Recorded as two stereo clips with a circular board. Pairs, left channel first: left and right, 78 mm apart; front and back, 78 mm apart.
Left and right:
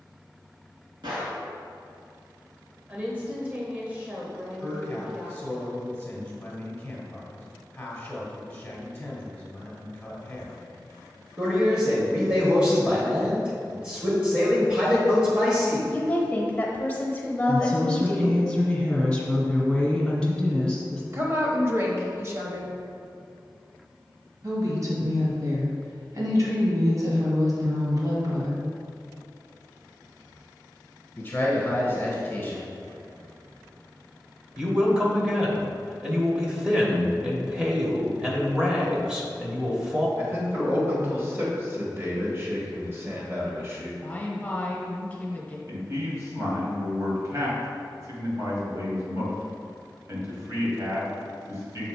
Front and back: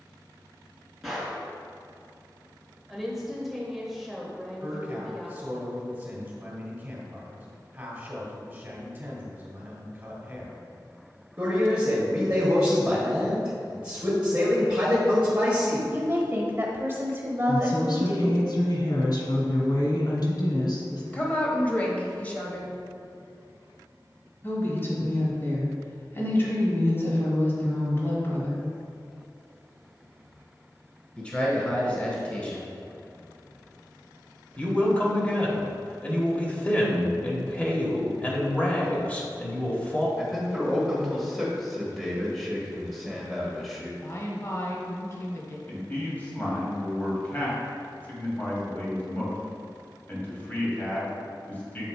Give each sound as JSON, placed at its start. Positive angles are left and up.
{"t": 1.0, "sound": "a gunshot", "azimuth_deg": -95, "distance_m": 2.0}
{"t": 2.9, "sound": "a woman speaking", "azimuth_deg": -100, "distance_m": 0.9}
{"t": 4.6, "sound": "a man speaking", "azimuth_deg": 145, "distance_m": 1.6}
{"t": 11.4, "sound": "a man speaking", "azimuth_deg": -135, "distance_m": 1.3}
{"t": 15.9, "sound": "a woman speaking", "azimuth_deg": 140, "distance_m": 1.0}
{"t": 17.5, "sound": "a woman speaking", "azimuth_deg": 10, "distance_m": 2.0}
{"t": 21.1, "sound": "a woman speaking", "azimuth_deg": -60, "distance_m": 1.2}
{"t": 24.4, "sound": "a woman speaking", "azimuth_deg": -55, "distance_m": 2.0}
{"t": 31.2, "sound": "a man speaking", "azimuth_deg": 60, "distance_m": 1.3}
{"t": 34.6, "sound": "a man speaking", "azimuth_deg": -30, "distance_m": 1.1}
{"t": 40.2, "sound": "a man speaking", "azimuth_deg": -95, "distance_m": 1.5}
{"t": 44.0, "sound": "a woman speaking", "azimuth_deg": 30, "distance_m": 1.3}
{"t": 45.7, "sound": "a man speaking", "azimuth_deg": -60, "distance_m": 2.0}